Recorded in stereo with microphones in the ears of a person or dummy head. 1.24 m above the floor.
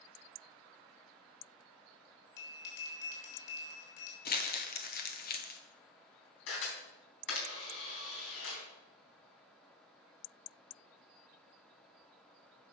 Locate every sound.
2.4 s a bell: 60° left (ahead or behind), 3.5 m
4.2 s crumpling: 45° left (ahead or behind), 0.9 m
6.5 s a camera shutter: 80° left, 4 m